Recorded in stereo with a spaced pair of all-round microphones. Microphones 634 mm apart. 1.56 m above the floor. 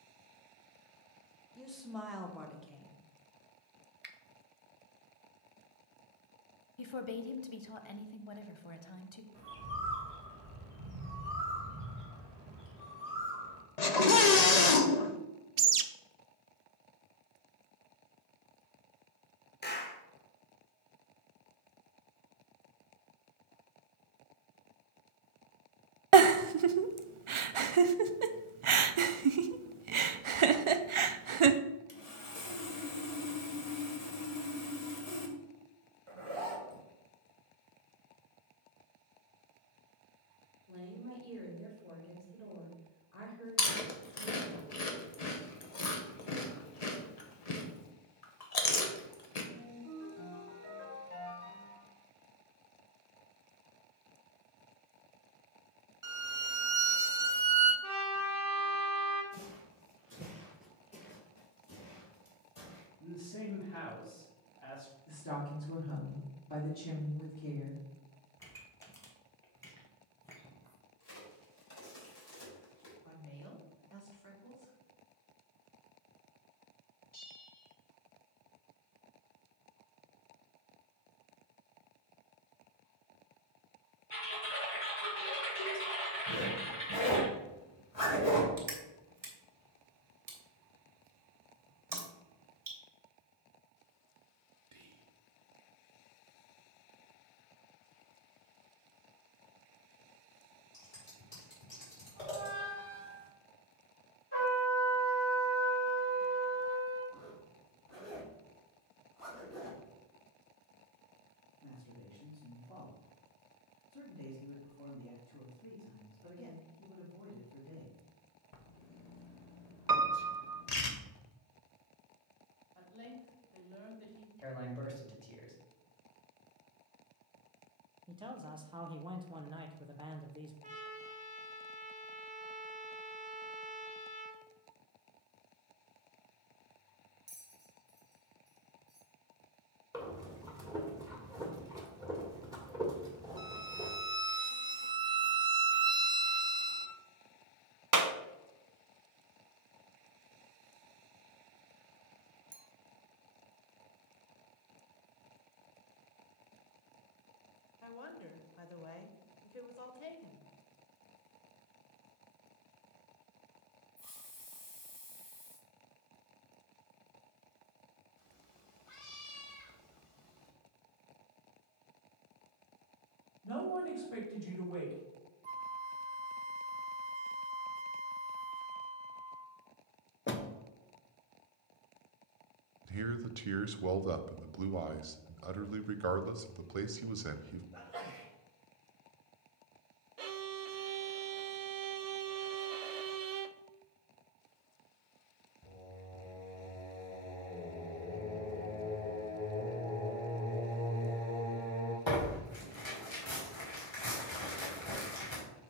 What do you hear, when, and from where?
1.6 s a woman speaking: centre (ahead or behind), 1.3 m
4.0 s a finger snap: 15° right (ahead or behind), 0.6 m
6.8 s a woman speaking: 45° left (ahead or behind), 0.8 m
9.3 s a bird: 70° right (ahead or behind), 2 m
13.8 s a scream: 80° left, 1.0 m
15.6 s a bird: 65° right (ahead or behind), 0.6 m
19.6 s a clap: 15° left (ahead or behind), 1.0 m
26.1 s a giggle: 55° right (ahead or behind), 0.5 m
31.9 s sawing: 65° left (ahead or behind), 1.2 m
36.1 s a zipper: 50° right (ahead or behind), 1.6 m
40.7 s a woman speaking: 75° left (ahead or behind), 3 m
43.6 s chewing: 70° left (ahead or behind), 1.2 m
49.5 s a ringtone: 25° left (ahead or behind), 3 m
56.0 s a violin: 55° right (ahead or behind), 1.3 m
57.8 s a trumpet: 70° left (ahead or behind), 4 m
59.3 s footsteps: 40° right (ahead or behind), 2 m; by 62.9 s 55° left (ahead or behind), 2.5 m
63.0 s a man speaking: 40° left (ahead or behind), 2.5 m
65.1 s a woman speaking: 35° left (ahead or behind), 3 m
68.4 s a pop: 5° left (ahead or behind), 1.7 m
71.0 s a crack: 35° left (ahead or behind), 4 m
73.0 s a woman speaking: 30° left (ahead or behind), 3 m
77.1 s a bell: 45° left (ahead or behind), 2.5 m
84.1 s typing on a keyboard: 45° left (ahead or behind), 3.5 m
86.3 s a zipper: 55° left (ahead or behind), 3 m
88.6 s crushing: 65° right (ahead or behind), 2.5 m
94.7 s whispering: 50° right (ahead or behind), 1.0 m
100.7 s scissors: 60° left (ahead or behind), 3.5 m
102.2 s a squeak: 25° right (ahead or behind), 2 m
104.3 s a trumpet: 35° left (ahead or behind), 3.5 m
107.1 s a zipper: 25° left (ahead or behind), 2 m
111.6 s a man speaking: 45° left (ahead or behind), 3.5 m
118.5 s writing: 70° left (ahead or behind), 1.1 m
119.9 s a piano: 35° right (ahead or behind), 0.7 m
122.8 s a woman speaking: 35° right (ahead or behind), 2.5 m
124.4 s a man speaking: 70° left (ahead or behind), 2.5 m
128.1 s a man speaking: 5° right (ahead or behind), 1.0 m
130.6 s a trumpet: 10° right (ahead or behind), 1.0 m
137.3 s a bell: 15° right (ahead or behind), 1.6 m
139.9 s breathing: 5° right (ahead or behind), 1.8 m
143.4 s a violin: 35° right (ahead or behind), 0.7 m
147.9 s a clap: 30° right (ahead or behind), 0.7 m
152.5 s a clink: 20° right (ahead or behind), 0.6 m
157.8 s a woman speaking: 75° left (ahead or behind), 1.1 m
164.0 s a hiss: 30° left (ahead or behind), 1.1 m
168.2 s a cat meowing: 50° left (ahead or behind), 1.5 m
173.4 s a man speaking: 55° left (ahead or behind), 3 m
175.4 s a flute: 50° right (ahead or behind), 0.5 m
180.3 s a door slam: 20° left (ahead or behind), 0.7 m
182.8 s a man speaking: 55° right (ahead or behind), 0.7 m
187.7 s a sneeze: 50° right (ahead or behind), 1.1 m
190.2 s a violin: 65° right (ahead or behind), 0.6 m
195.6 s singing: 15° left (ahead or behind), 3 m
202.1 s tearing paper: 45° left (ahead or behind), 2.5 m